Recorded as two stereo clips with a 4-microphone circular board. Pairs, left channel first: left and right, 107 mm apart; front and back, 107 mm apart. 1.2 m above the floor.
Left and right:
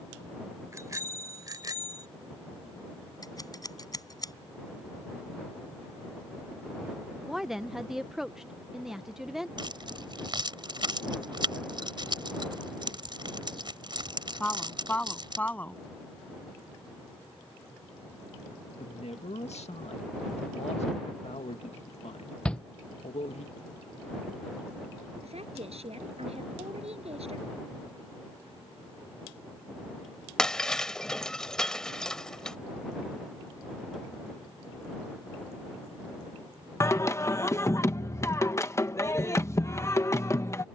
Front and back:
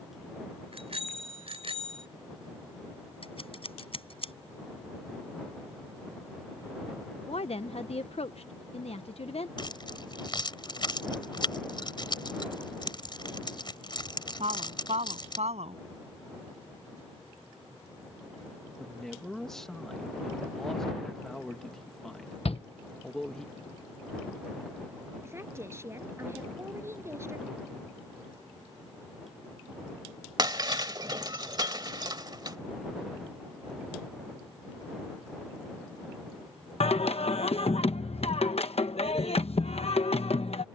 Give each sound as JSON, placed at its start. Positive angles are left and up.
{"t": 0.7, "sound": "a bicycle bell", "azimuth_deg": -150}
{"t": 3.2, "sound": "scissors", "azimuth_deg": 35}
{"t": 7.3, "sound": "a woman speaking", "azimuth_deg": -5}
{"t": 9.6, "sound": "keys jangling", "azimuth_deg": -45}
{"t": 14.4, "sound": "a woman speaking", "azimuth_deg": 165}
{"t": 18.8, "sound": "a man speaking", "azimuth_deg": 85}
{"t": 22.4, "sound": "a shout", "azimuth_deg": 10}
{"t": 25.2, "sound": "a woman speaking", "azimuth_deg": -115}
{"t": 30.4, "sound": "breaking glass", "azimuth_deg": 170}
{"t": 36.8, "sound": "singing", "azimuth_deg": 25}